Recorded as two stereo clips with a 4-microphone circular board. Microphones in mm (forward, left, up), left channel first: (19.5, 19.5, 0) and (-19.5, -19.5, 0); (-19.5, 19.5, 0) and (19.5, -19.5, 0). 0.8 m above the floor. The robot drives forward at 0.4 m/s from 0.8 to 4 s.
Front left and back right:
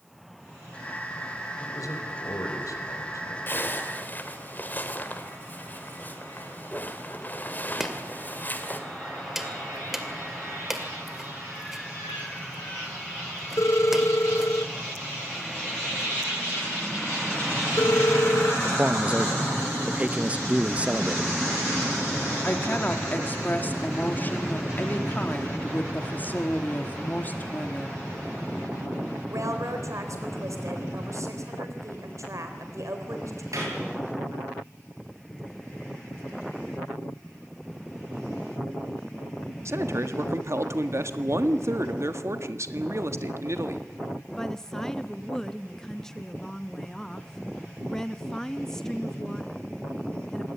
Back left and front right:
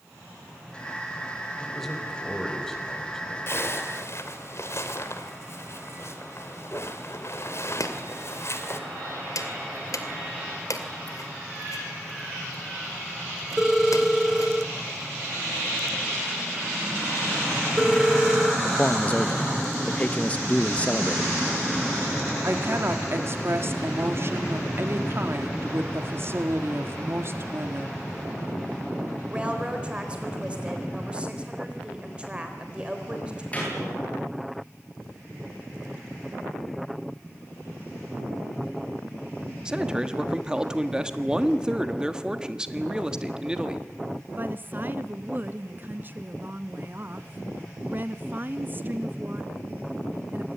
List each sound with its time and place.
1.6 s a man speaking: 50° left, 4.5 m; by 3.4 s 55° left, 4 m
3.5 s a zipper: 95° left, 2 m; by 8.8 s 100° left, 2.5 m
7.8 s chopping: 140° left, 2 m
13.6 s a phone ringing: 40° left, 0.6 m
18.6 s a man speaking: straight behind, 0.9 m
22.4 s a woman speaking: 10° right, 2.0 m
29.3 s a woman speaking: 115° right, 4 m
33.5 s a clap: 160° right, 10 m
39.6 s a man speaking: 115° right, 1.5 m
44.3 s a woman speaking: 30° right, 1.1 m